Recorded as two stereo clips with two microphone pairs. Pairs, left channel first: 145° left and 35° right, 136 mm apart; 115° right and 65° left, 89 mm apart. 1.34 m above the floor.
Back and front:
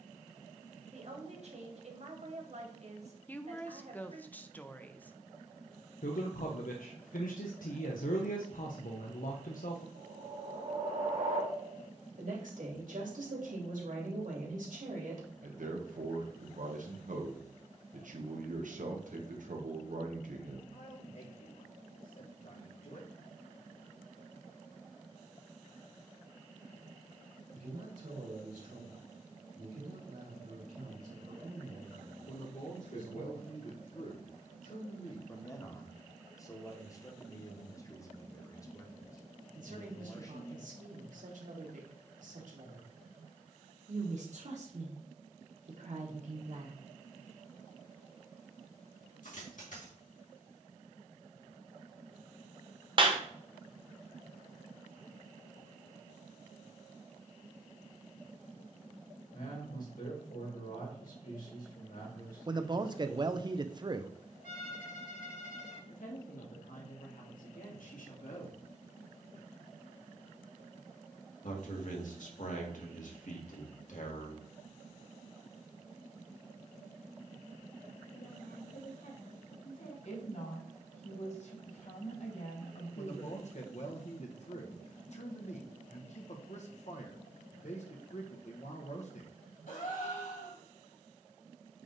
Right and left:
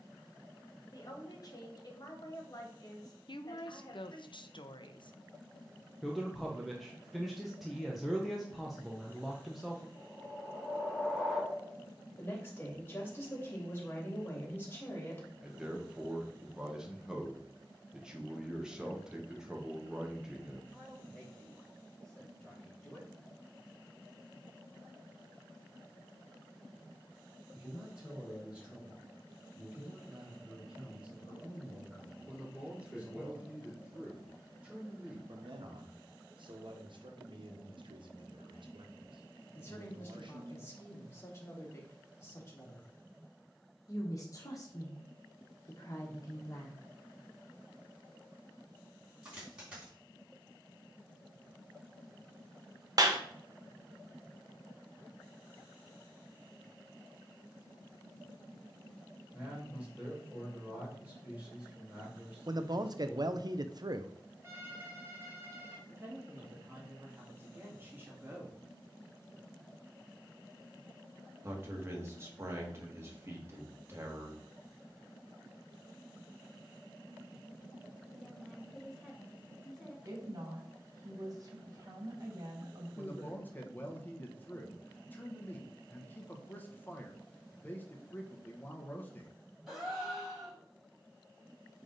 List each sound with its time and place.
0.9 s a woman speaking: 70° right, 1.8 m
3.3 s a woman speaking: 135° right, 0.7 m
6.0 s a man speaking: 160° left, 0.8 m
9.9 s a whoosh: 25° right, 1.7 m
12.2 s a woman speaking: 50° right, 2.5 m
15.4 s a man speaking: 15° right, 1.3 m
20.7 s a man speaking: 165° left, 3.5 m
27.5 s a man speaking: 10° right, 3.5 m
32.3 s a man speaking: 140° left, 4.5 m
35.3 s a man speaking: 85° left, 1.4 m
39.5 s a man speaking: 55° right, 1.9 m
43.9 s a woman speaking: 65° right, 1.5 m
49.2 s a dropped coin: 145° left, 3.5 m
53.0 s a clap: 20° left, 1.0 m
59.3 s a man speaking: 145° left, 4.5 m
62.5 s a man speaking: 25° left, 0.6 m
64.4 s a violin: 130° left, 2 m
65.9 s a woman speaking: 130° left, 2 m
71.4 s a man speaking: 125° left, 1.8 m
78.1 s a woman speaking: 160° left, 2.5 m
80.0 s a woman speaking: 115° left, 2 m
83.0 s a man speaking: straight behind, 1.1 m
89.7 s a gasp: 155° left, 3.5 m